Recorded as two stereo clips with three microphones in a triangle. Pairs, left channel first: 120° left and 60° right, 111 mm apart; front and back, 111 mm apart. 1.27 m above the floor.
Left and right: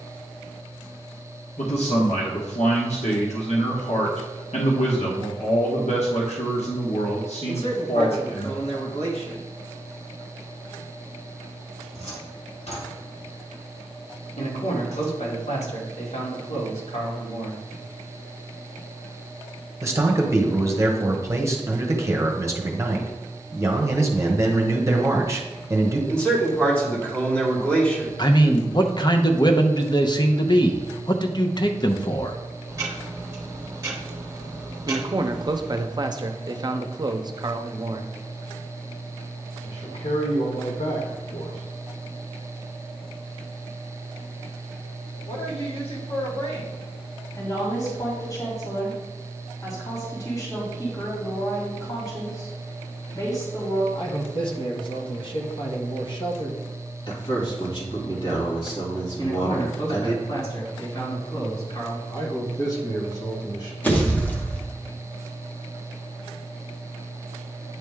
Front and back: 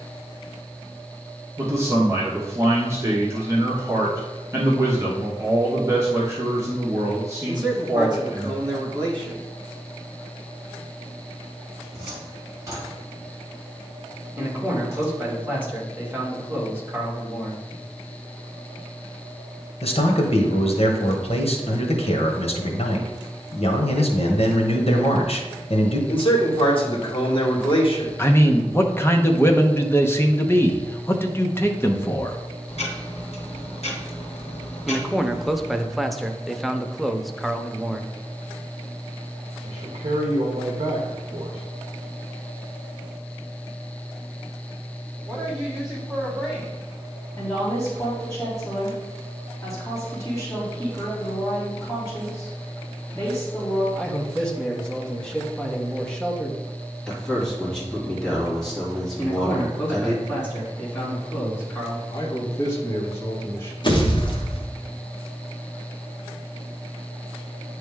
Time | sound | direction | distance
1.6 | a man speaking | 115° left | 1.1 m
7.5 | a man speaking | 130° left | 1.9 m
11.8 | a cupboard door | 120° left | 2 m
14.4 | a man speaking | 110° left | 1.8 m
19.8 | a man speaking | straight ahead | 1.1 m
26.1 | a man speaking | 40° left | 1.9 m
28.2 | a man speaking | 70° left | 0.7 m
32.7 | ticking | straight ahead | 1.4 m
34.9 | a man speaking | 90° right | 0.5 m
39.6 | a man speaking | 135° left | 1.0 m
45.2 | a woman speaking | 95° left | 2.5 m
47.4 | a woman speaking | 65° left | 2.5 m
53.9 | a man speaking | 80° left | 1.2 m
57.1 | a man speaking | 85° left | 2.5 m
59.2 | a man speaking | 70° left | 3 m
62.1 | a man speaking | 65° left | 1.7 m
63.8 | a pop | 45° left | 1.2 m